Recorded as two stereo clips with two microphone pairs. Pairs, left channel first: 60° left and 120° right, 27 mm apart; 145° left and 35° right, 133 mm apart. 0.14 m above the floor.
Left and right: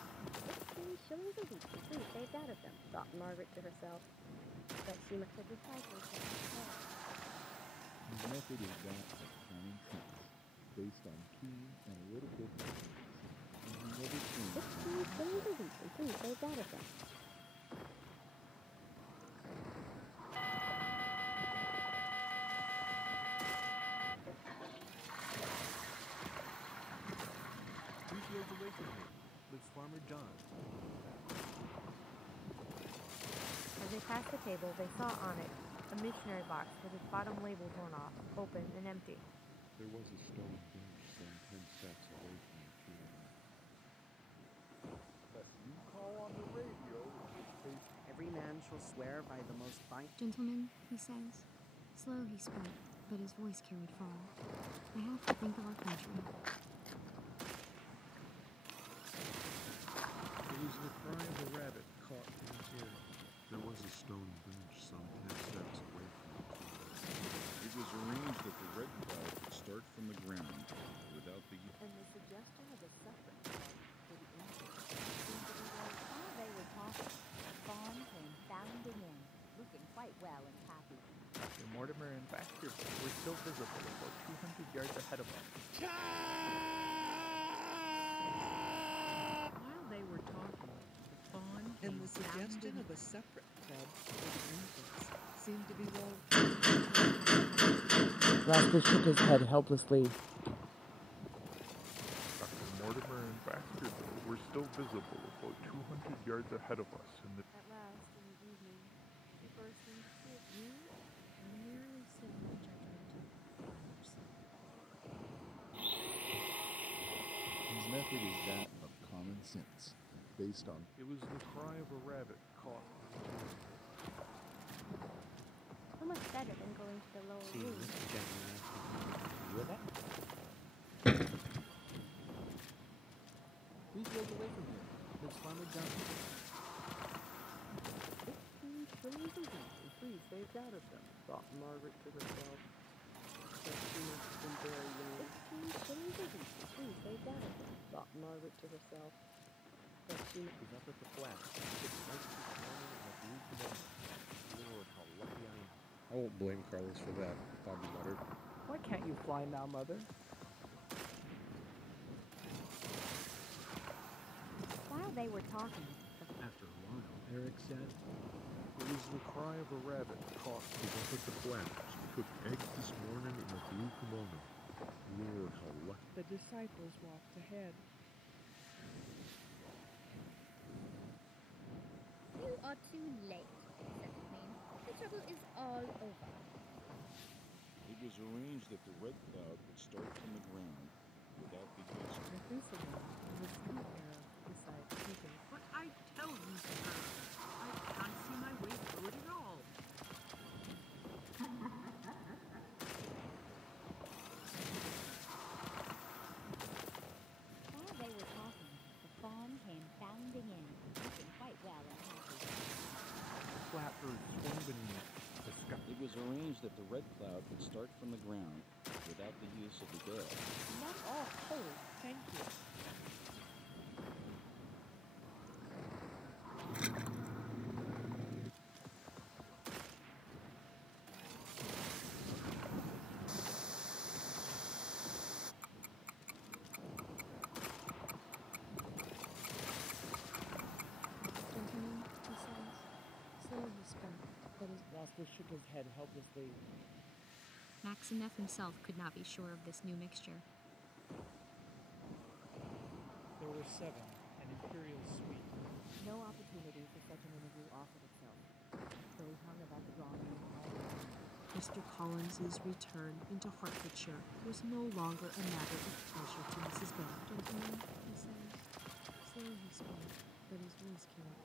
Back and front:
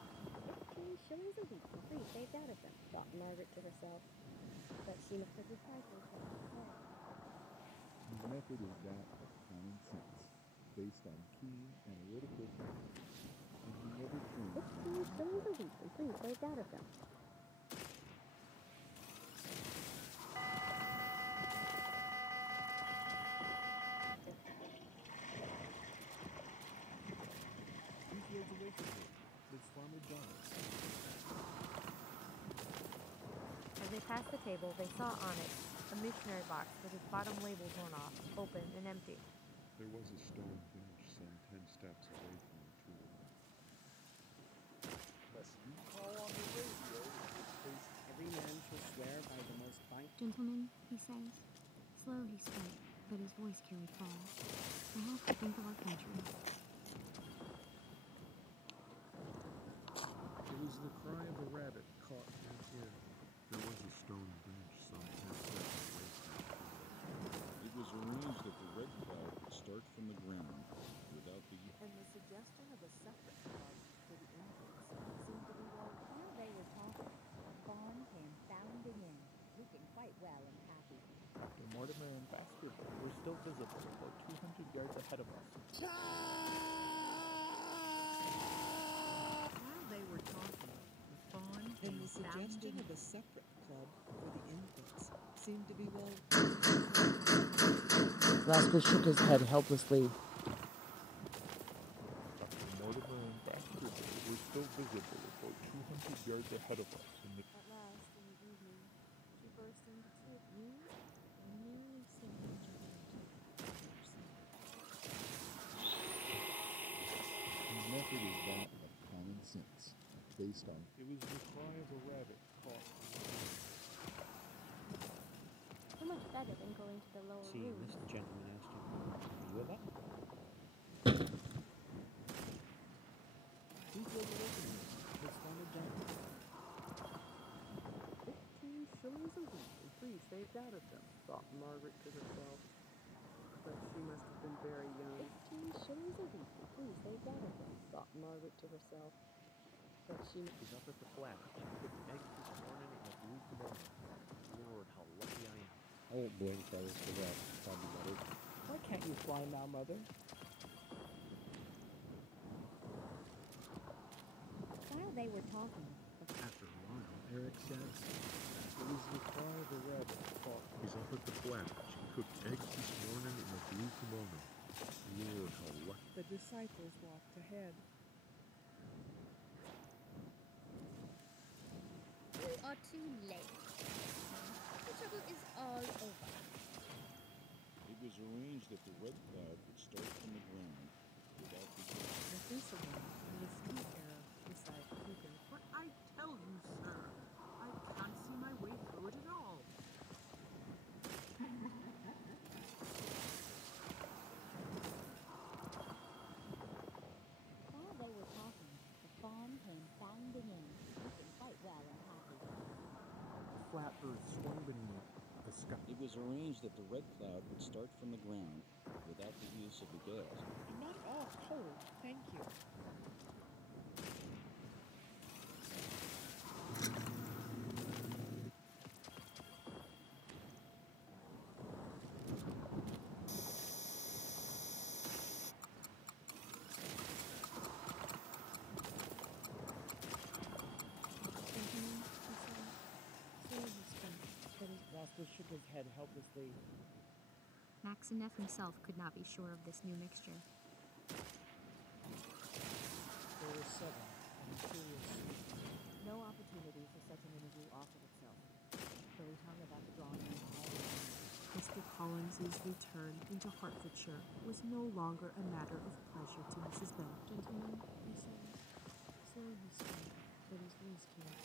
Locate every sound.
0.5 s a woman speaking: 125° left; by 5.3 s 105° left
5.4 s a woman speaking: 120° left
8.0 s a man speaking: 75° left
14.6 s a woman speaking: 115° right
20.4 s an alarm: 35° left
24.3 s a toilet flushing: 115° left
28.1 s a man speaking: 120° left
33.8 s a woman speaking: 70° left
39.8 s a man speaking: 115° right
45.2 s a man speaking: 60° left
48.1 s a man speaking: 160° left
50.2 s a woman speaking: 25° left
55.3 s footsteps: 125° left; by 60.2 s 95° left
60.5 s a man speaking: 20° left
63.5 s a man speaking: 20° right
67.6 s a man speaking: 160° left
71.8 s a woman speaking: 40° left
76.1 s a woman speaking: 5° right
81.4 s a man speaking: 100° left
85.7 s a scream: 160° right
89.6 s a woman speaking: 40° left
91.8 s a woman speaking: 5° right
96.3 s a gunshot: 90° left
98.5 s a woman speaking: 60° left
100.4 s a door slam: 45° left
102.4 s a man speaking: straight ahead
107.5 s a woman speaking: 155° right
110.5 s a woman speaking: 5° right
115.7 s a blender: 105° right
117.7 s a man speaking: 25° right
121.0 s a man speaking: 125° left
126.0 s a woman speaking: 30° left
127.4 s a man speaking: 10° right
131.1 s a door slam: 5° left
133.9 s a man speaking: 165° left
138.3 s a woman speaking: 70° left
145.2 s a woman speaking: 90° left
150.6 s a man speaking: 60° left
156.1 s a man speaking: 40° right
158.7 s a man speaking: 110° left
164.9 s a woman speaking: 5° right
166.4 s a man speaking: 50° left
168.8 s a man speaking: 155° left
170.8 s a man speaking: 65° left
176.2 s a woman speaking: 105° right
182.4 s a woman speaking: 120° right
187.9 s a man speaking: 10° right
192.3 s a woman speaking: 125° right
195.5 s a woman speaking: 5° right
201.4 s laughter: 175° left
207.7 s a woman speaking: 85° left
213.5 s a man speaking: 25° left
215.9 s a man speaking: 75° right
220.7 s a woman speaking: 30° right
226.7 s a splash: 155° right
233.3 s a hiss: straight behind
235.6 s ticking: 155° right
241.5 s a woman speaking: 40° right
244.9 s a woman speaking: 45° left
247.8 s a woman speaking: 15° right
253.4 s a man speaking: 165° right
256.0 s a woman speaking: 140° right
261.5 s a woman speaking: 100° left
267.3 s a woman speaking: straight behind